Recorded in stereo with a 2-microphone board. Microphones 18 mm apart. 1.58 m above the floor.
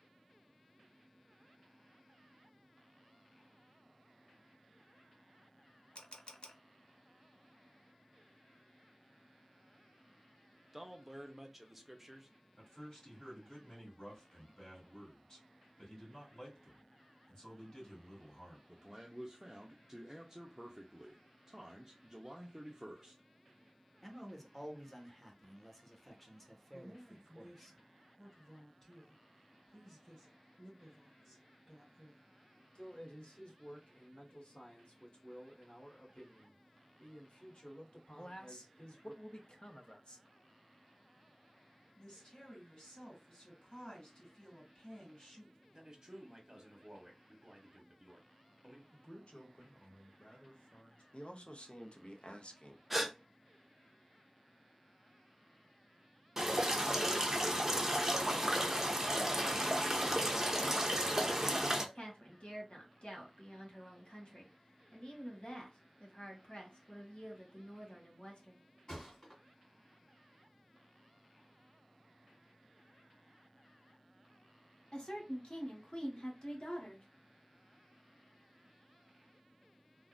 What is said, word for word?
Donald learned much of the scriptures. At first he heard a good many rough and bad words, but he did not like them, and so they did him little harm. The plan was found to answer perfectly. Times, July thirty-first. Emo is always unhappy unless his affections have fairly free course. Or volunteer, please visit LibriVox dot org. Still, it is his work in mental science which will, in our opinion, be in future looked upon Alas, as his... what will become of us? Miss Terry herself was surprised to feel a pang shoot. That is true, my cousin of Warwick, replied the Duke of York. Only the bridge opened on a rather front. He also seemed to be asking. Catherine dared not doubt beyond her own country, and even of that, if hard pressed, would have yielded the northern and western. A certain king and queen had three daughters.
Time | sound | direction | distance
6.0 | a camera shutter | 65° left (ahead or behind) | 0.5 m
10.7 | a man speaking | 10° right (ahead or behind) | 0.6 m
12.6 | a man speaking | 50° left (ahead or behind) | 2.5 m
18.7 | a man speaking | 5° right (ahead or behind) | 0.5 m
24.0 | a man speaking | 10° left (ahead or behind) | 0.9 m
26.7 | a man speaking | 15° left (ahead or behind) | 1.6 m
32.8 | a man speaking | 60° left (ahead or behind) | 1.3 m
38.1 | a man speaking | 55° left (ahead or behind) | 0.6 m
42.0 | a woman speaking | 50° left (ahead or behind) | 2.5 m
45.7 | a man speaking | 30° right (ahead or behind) | 0.9 m
48.9 | a man speaking | 70° left (ahead or behind) | 1.1 m
51.1 | a man speaking | 75° left (ahead or behind) | 0.6 m
52.9 | a gasp | 5° right (ahead or behind) | 0.6 m
56.4 | dripping | 20° right (ahead or behind) | 0.6 m
62.0 | a woman speaking | 70° left (ahead or behind) | 1.3 m
68.9 | a thud | 40° left (ahead or behind) | 2.5 m
74.9 | a woman speaking | 55° left (ahead or behind) | 1.2 m